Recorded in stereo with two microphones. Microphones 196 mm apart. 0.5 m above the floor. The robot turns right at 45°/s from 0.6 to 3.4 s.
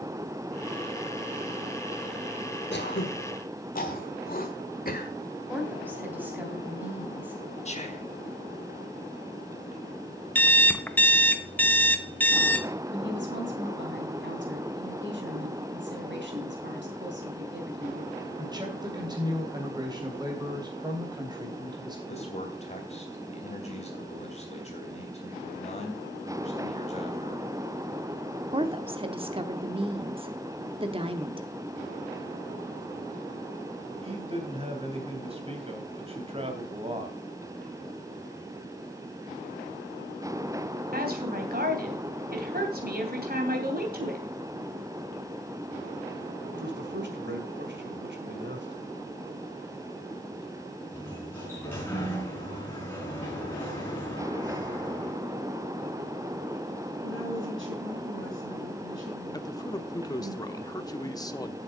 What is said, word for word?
One of us had discovered the means. Sure. When he was once more by the outer Asian considerations for his postal ability. Check the continual emigration of laborers from the country into this This work taxed the energies of the legislature in eighteen forty-nine. Years after. Porthos had discovered the means, the diamond. He didn't have anything to speak of, but she traveled a lot. As for my garden, it hurts me every time I go into it. It was the first red question which had been asked. At the foot of Pluto's throne, Hercules saw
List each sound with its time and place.
2.7 s throat clearing: 60° left (ahead or behind), 1.7 m; by 5.1 s 45° left (ahead or behind), 1.7 m
5.5 s a woman speaking: 10° right (ahead or behind), 3.5 m
7.7 s whispering: 35° left (ahead or behind), 1.0 m
10.3 s an alarm clock: 10° left (ahead or behind), 0.7 m
12.9 s a woman speaking: 65° right (ahead or behind), 3 m
18.4 s a man speaking: 20° right (ahead or behind), 3 m
22.1 s a man speaking: 35° left (ahead or behind), 3 m
28.5 s a woman speaking: 25° right (ahead or behind), 0.9 m
34.0 s a man speaking: 30° right (ahead or behind), 2 m
40.9 s a woman speaking: 50° right (ahead or behind), 3 m
46.5 s a man speaking: 60° right (ahead or behind), 2 m
50.9 s a sliding door: 10° left (ahead or behind), 4 m
57.0 s a woman speaking: 80° right, 4.5 m
59.3 s a man speaking: 20° left (ahead or behind), 0.8 m